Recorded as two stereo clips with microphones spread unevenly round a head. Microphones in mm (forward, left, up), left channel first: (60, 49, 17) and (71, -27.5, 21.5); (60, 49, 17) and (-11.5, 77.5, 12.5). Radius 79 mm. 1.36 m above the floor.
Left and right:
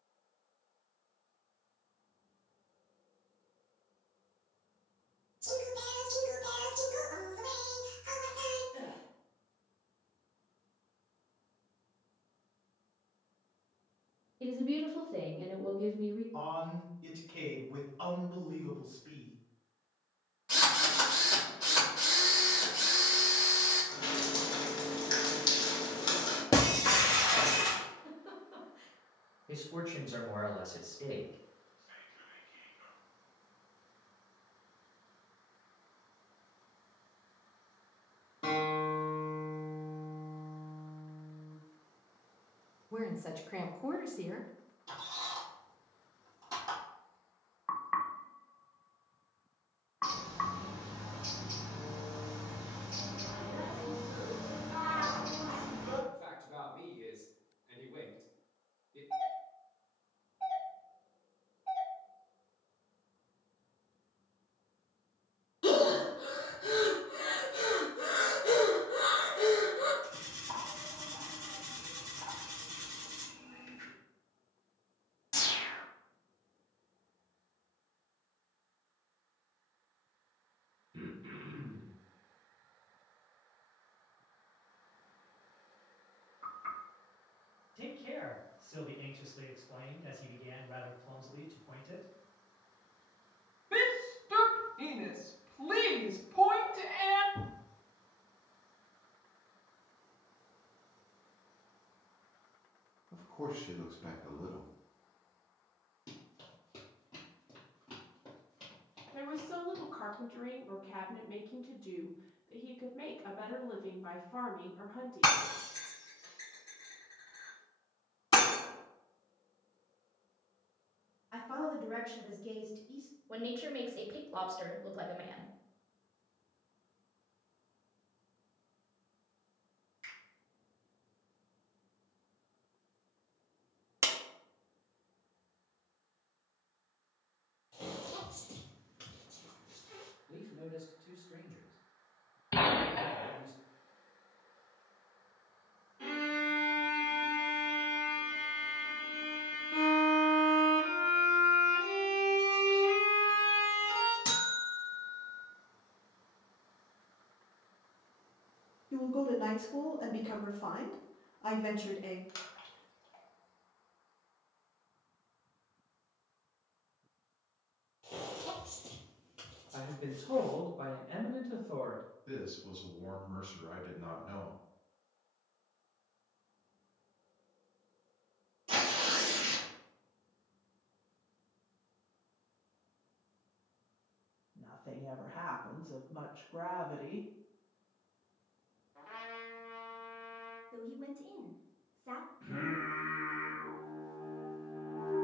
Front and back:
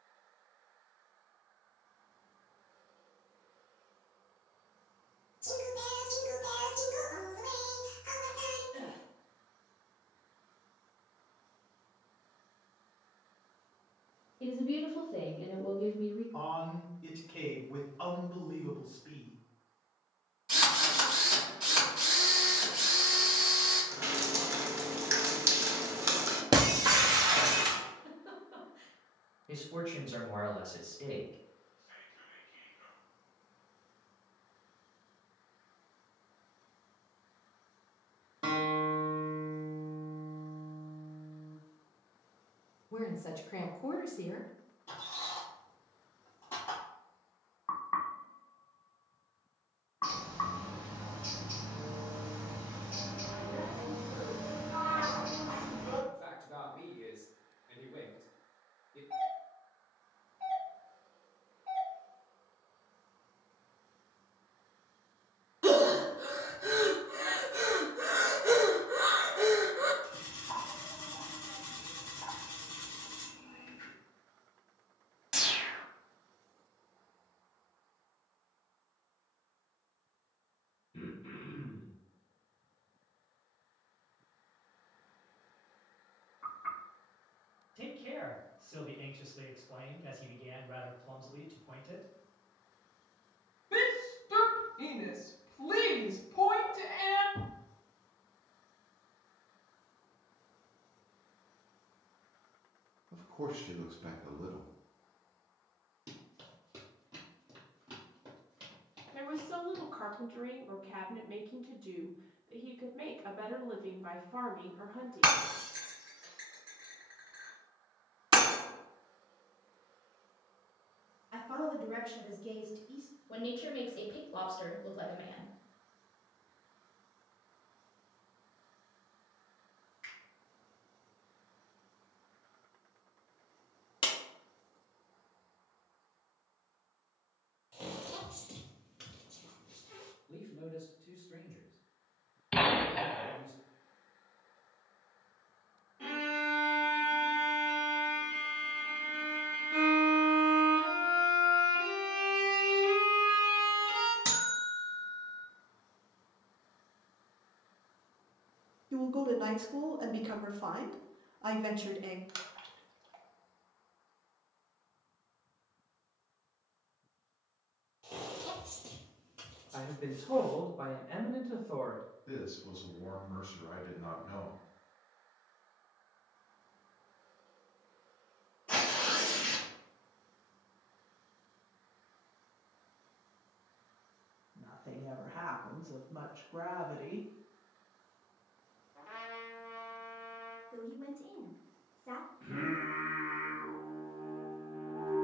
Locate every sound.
5.4 s singing: 100° right, 1.7 m
8.7 s a gasp: 145° left, 1.1 m
14.4 s a woman speaking: 60° right, 1.0 m
16.3 s a man speaking: 105° right, 1.9 m
20.5 s a drill: 160° right, 2.0 m
23.9 s dripping: 105° left, 0.8 m
26.5 s breaking glass: 150° left, 0.7 m
27.9 s a giggle: 160° right, 1.2 m
29.5 s a man speaking: 145° right, 1.3 m
31.8 s whispering: 75° right, 1.4 m
38.4 s a guitar: 145° left, 1.2 m
42.9 s a woman speaking: 10° left, 0.6 m
44.9 s a squeak: 85° right, 2.0 m
47.7 s knocking: 15° left, 0.9 m
50.0 s a bird: 120° right, 1.8 m
56.1 s a man speaking: 115° right, 2 m
59.1 s a doorbell: 155° right, 1.8 m
65.6 s breathing: 100° left, 0.6 m
70.0 s cutlery clinking: 50° right, 1.1 m
75.3 s a whoosh: 80° left, 1.0 m
80.9 s throat clearing: 75° right, 0.7 m
86.4 s knocking: 115° right, 2 m
87.8 s a man speaking: 145° right, 2 m
93.7 s a shout: 10° right, 0.8 m
97.3 s a thud: 115° left, 0.7 m
103.1 s a man speaking: straight behind, 0.6 m
106.1 s running footsteps: 140° left, 1.7 m; by 110.1 s 160° right, 3 m
109.1 s a woman speaking: straight behind, 1.1 m
115.2 s breaking glass: 155° left, 2.0 m
121.3 s a woman speaking: straight behind, 2.0 m
123.3 s a woman speaking: 25° right, 1.3 m
130.0 s a finger snap: 115° right, 1.8 m
134.0 s a clap: 35° right, 0.6 m
137.7 s footsteps: 120° left, 1.6 m; by 140.1 s 25° right, 1.4 m
140.3 s a man speaking: 110° right, 2 m
142.5 s a gunshot: 60° left, 0.8 m
146.0 s a violin: 120° right, 1.7 m
149.7 s a violin: 160° left, 0.8 m
154.2 s a buzzer: 110° left, 1.3 m
158.9 s a woman speaking: 145° left, 0.6 m
162.3 s a splash: 140° left, 0.5 m
168.0 s footsteps: 140° left, 1.4 m; by 170.5 s 130° right, 2 m
169.7 s a man speaking: 130° right, 1.1 m
172.3 s a man speaking: 80° right, 1.9 m
178.7 s tearing paper: 105° right, 0.8 m
184.6 s a woman speaking: 110° left, 1.3 m
188.9 s a trumpet: 150° right, 0.9 m
190.7 s a woman speaking: 105° right, 2 m
192.4 s singing: 150° right, 1.6 m